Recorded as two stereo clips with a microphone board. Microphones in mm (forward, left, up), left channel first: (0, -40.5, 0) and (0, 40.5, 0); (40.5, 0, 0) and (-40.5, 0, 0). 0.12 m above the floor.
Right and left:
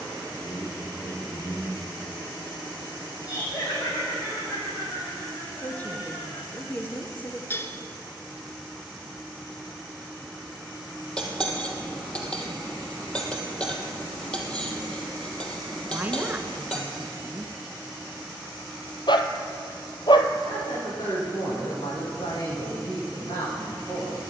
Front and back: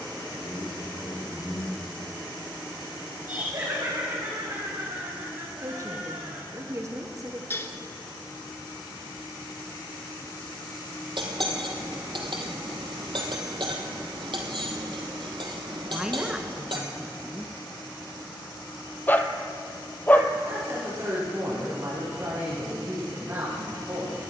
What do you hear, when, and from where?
0.3 s a man speaking: 35° right, 2 m
3.2 s laughter: 140° right, 7 m
5.6 s a woman speaking: 150° right, 1.8 m
7.5 s dishes clattering: 45° right, 1.0 m
11.2 s cutlery clinking: 165° right, 2.5 m
15.8 s a woman speaking: 115° left, 1.1 m
19.1 s a dog barking: 70° right, 0.9 m
20.4 s a woman speaking: 125° right, 7.5 m